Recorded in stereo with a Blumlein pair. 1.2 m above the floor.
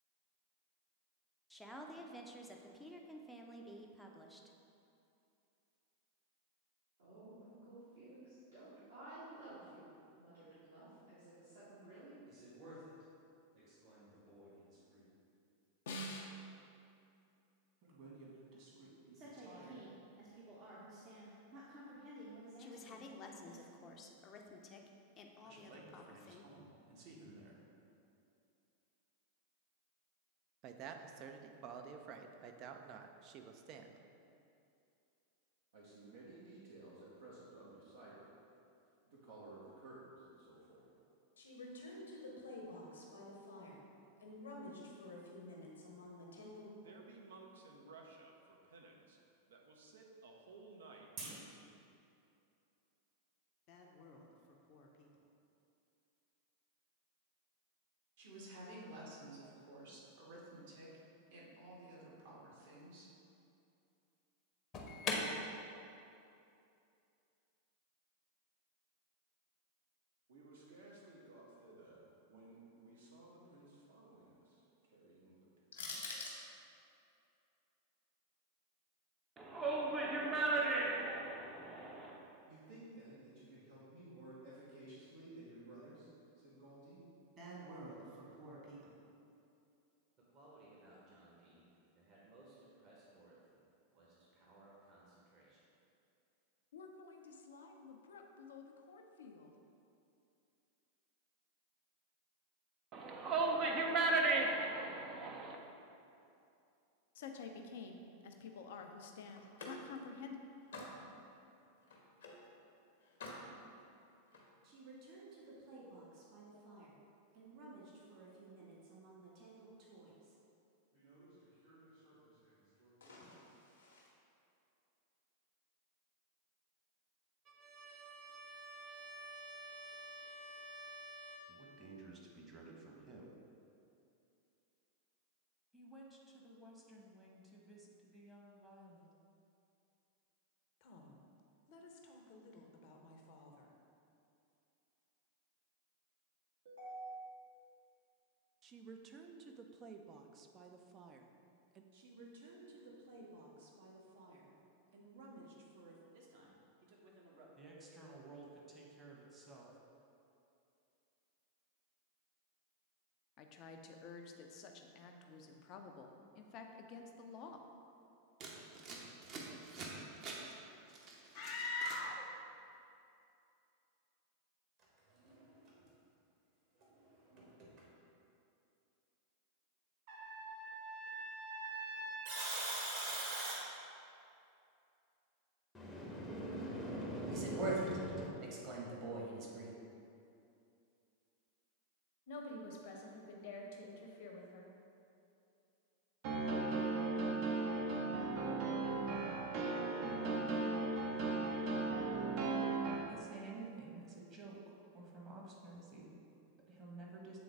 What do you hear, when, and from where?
1.5 s a woman speaking: straight ahead, 0.6 m
7.0 s a woman speaking: 70° right, 2 m
12.2 s a man speaking: 55° right, 2.0 m
15.9 s a snare drum: 60° left, 0.6 m
17.8 s a woman speaking: 40° right, 1.9 m
19.1 s a woman speaking: 35° right, 0.9 m
22.6 s a woman speaking: 30° left, 0.7 m
25.4 s a man speaking: 45° right, 1.2 m
30.6 s a man speaking: 40° right, 0.5 m
35.7 s a man speaking: 60° right, 0.9 m
41.4 s a woman speaking: 70° left, 1.1 m
46.8 s a man speaking: 65° right, 0.8 m
51.2 s a clunk: 35° right, 1.3 m
53.7 s a man speaking: 40° left, 0.7 m
58.2 s a woman speaking: 60° right, 1.8 m
64.7 s an alarm: 30° left, 0.8 m
70.3 s a man speaking: 65° right, 1.5 m
75.7 s crushing: 60° left, 1.1 m
79.4 s a shout: 20° right, 0.8 m
82.5 s a man speaking: 70° right, 1.3 m
87.4 s a man speaking: 35° right, 1.7 m
90.2 s a man speaking: 35° right, 1.2 m
96.7 s a woman speaking: 65° left, 0.5 m
102.9 s a shout: 30° right, 0.6 m
107.2 s a woman speaking: 55° left, 0.5 m
109.4 s a door slam: 60° left, 0.9 m
114.6 s a woman speaking: 35° right, 1.8 m
120.9 s a man speaking: 55° right, 2.0 m
123.0 s a splash: 70° left, 1.0 m
127.5 s a violin: 35° right, 1.4 m
131.5 s a man speaking: 20° right, 1.2 m
135.7 s a woman speaking: straight ahead, 1.0 m
140.8 s a woman speaking: 45° left, 0.8 m
146.7 s a ringtone: 65° right, 1.5 m
148.6 s a woman speaking: 25° right, 0.5 m
151.9 s a woman speaking: 60° right, 1.2 m
156.1 s a man speaking: 55° right, 1.3 m
157.6 s a man speaking: 15° right, 1.2 m
163.4 s a woman speaking: 40° left, 0.5 m
168.4 s scissors: 35° right, 0.9 m
171.3 s a scream: 40° left, 0.9 m
174.8 s a drawer: 40° right, 1.4 m
180.1 s a trumpet: 50° right, 1.7 m
182.2 s a buzzer: 50° right, 1.9 m
185.8 s a sliding door: 10° left, 0.8 m
187.3 s a man speaking: 40° right, 1.6 m
192.3 s a woman speaking: 50° left, 0.9 m
196.2 s a piano: 45° right, 0.8 m
203.1 s a woman speaking: 30° right, 1.4 m